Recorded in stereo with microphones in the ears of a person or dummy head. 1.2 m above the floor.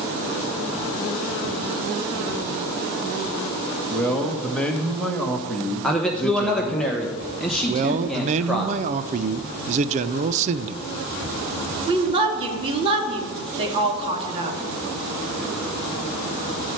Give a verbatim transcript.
Well, the man whom I offer you... I'm if it flew another canary, and she well, too can't Well, the man cross. whom I offer you is a General Cindy. We love you, we love you, they all caught it up.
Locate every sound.
3.9 s a man speaking: 5° left (ahead or behind), 1.6 m
5.8 s a man speaking: 5° left (ahead or behind), 1.1 m
7.7 s a man speaking: 35° right (ahead or behind), 0.5 m
11.9 s a woman speaking: 30° right (ahead or behind), 2.5 m